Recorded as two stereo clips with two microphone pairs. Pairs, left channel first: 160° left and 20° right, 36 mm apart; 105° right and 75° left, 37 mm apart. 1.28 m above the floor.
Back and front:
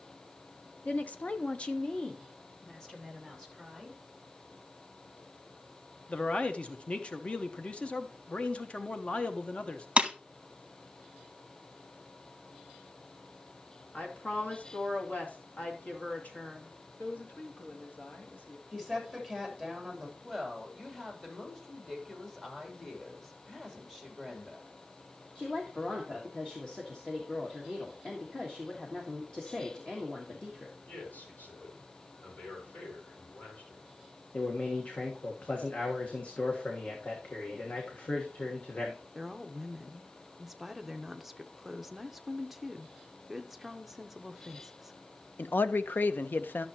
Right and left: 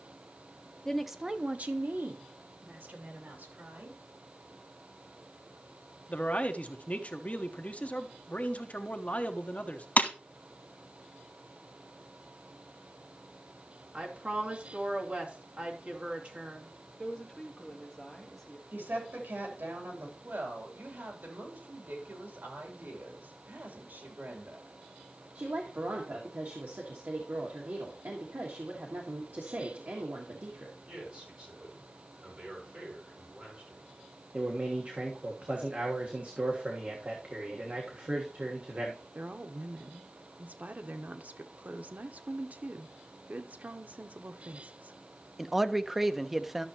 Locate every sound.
0.8 s a woman speaking: 175° right, 0.7 m; by 4.0 s 80° left, 3.5 m
6.1 s a man speaking: 150° right, 0.9 m
10.0 s breaking glass: 75° right, 0.9 m
13.9 s a woman speaking: 120° left, 2.5 m
17.0 s a woman speaking: 170° left, 2.5 m
18.7 s a woman speaking: 80° left, 3 m
20.2 s a woman speaking: 80° left, 3 m
25.4 s a woman speaking: 90° left, 1.4 m
30.9 s a man speaking: 125° left, 6 m
34.3 s a man speaking: 120° left, 1.3 m
39.1 s a woman speaking: 60° left, 0.8 m
45.4 s a man speaking: 160° left, 0.6 m